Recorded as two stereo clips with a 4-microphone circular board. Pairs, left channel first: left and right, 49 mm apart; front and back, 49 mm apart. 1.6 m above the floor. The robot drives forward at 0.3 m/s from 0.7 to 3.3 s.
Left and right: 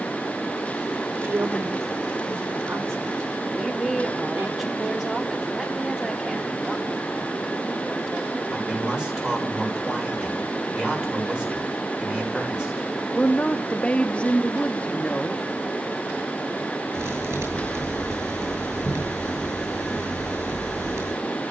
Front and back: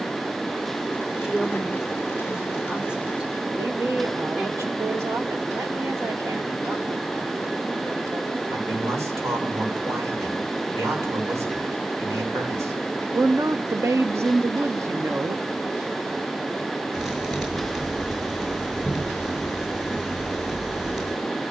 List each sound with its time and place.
1.2 s a woman speaking: 105° right, 5 m; by 4.5 s 110° right, 5 m
3.5 s a woman speaking: 170° right, 3.5 m
8.5 s a man speaking: 165° right, 6.5 m
13.1 s a woman speaking: 155° left, 0.9 m
16.9 s a thud: 90° right, 8 m